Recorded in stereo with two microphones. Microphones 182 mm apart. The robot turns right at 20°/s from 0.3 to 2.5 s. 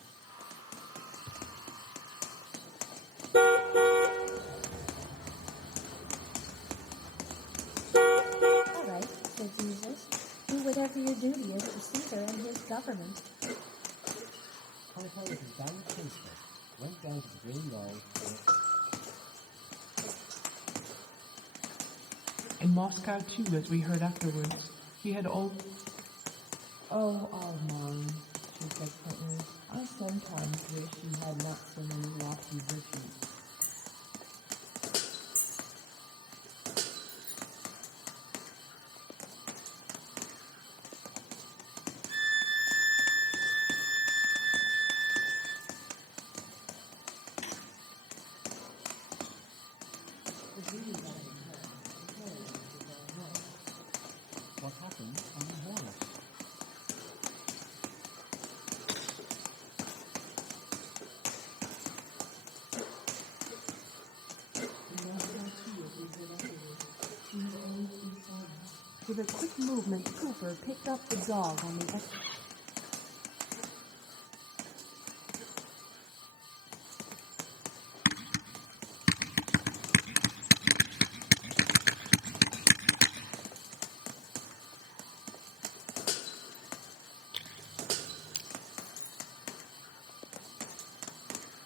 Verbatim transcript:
right, said Jesus. Do whatever your duty is to Caesar and his government. Caiaphas, the grand priest, went down to the green wall in Moscow too, as we heard afterwards. He had all... Oh, oh, Mom, she said faintly. I sometimes wish you had not so many lofty virtues. What happened on the horse? With a quick movement, Cooper picked up the dog on the ex-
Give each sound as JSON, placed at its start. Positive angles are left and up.
{"t": 1.3, "sound": "a thud", "side_deg": 5, "distance_m": 5.0}
{"t": 3.3, "sound": "a car horn", "side_deg": -80, "distance_m": 2.5}
{"t": 8.7, "sound": "a woman speaking", "side_deg": 15, "distance_m": 1.0}
{"t": 14.9, "sound": "a man speaking", "side_deg": -40, "distance_m": 1.3}
{"t": 18.5, "sound": "a piano", "side_deg": 50, "distance_m": 1.1}
{"t": 22.6, "sound": "a woman speaking", "side_deg": -5, "distance_m": 1.3}
{"t": 24.5, "sound": "a microwave", "side_deg": 40, "distance_m": 1.1}
{"t": 26.9, "sound": "a woman speaking", "side_deg": -35, "distance_m": 1.2}
{"t": 33.6, "sound": "hammering", "side_deg": -70, "distance_m": 8.5}
{"t": 37.1, "sound": "a bicycle bell", "side_deg": -70, "distance_m": 6.5}
{"t": 42.1, "sound": "a violin", "side_deg": 35, "distance_m": 1.8}
{"t": 47.4, "sound": "a squeak", "side_deg": 35, "distance_m": 1.4}
{"t": 50.5, "sound": "a woman speaking", "side_deg": -15, "distance_m": 10.0}
{"t": 54.6, "sound": "a man speaking", "side_deg": -35, "distance_m": 1.1}
{"t": 58.9, "sound": "typing on a keyboard", "side_deg": -65, "distance_m": 9.0}
{"t": 64.9, "sound": "a woman speaking", "side_deg": -80, "distance_m": 5.5}
{"t": 69.1, "sound": "a woman speaking", "side_deg": -15, "distance_m": 1.0}
{"t": 72.1, "sound": "a zipper", "side_deg": 5, "distance_m": 3.0}
{"t": 78.0, "sound": "tapping", "side_deg": 55, "distance_m": 0.9}
{"t": 87.3, "sound": "tearing paper", "side_deg": -30, "distance_m": 3.5}
{"t": 88.8, "sound": "a bicycle bell", "side_deg": -15, "distance_m": 5.0}